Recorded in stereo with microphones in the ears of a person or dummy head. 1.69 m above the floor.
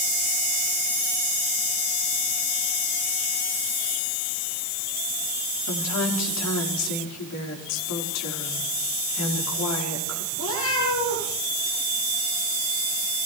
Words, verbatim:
From time to time, Saint Hubert spoke to her, and the quiet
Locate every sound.
5.7 s a woman speaking: 85° left, 5 m
10.3 s a cat meowing: 80° left, 10 m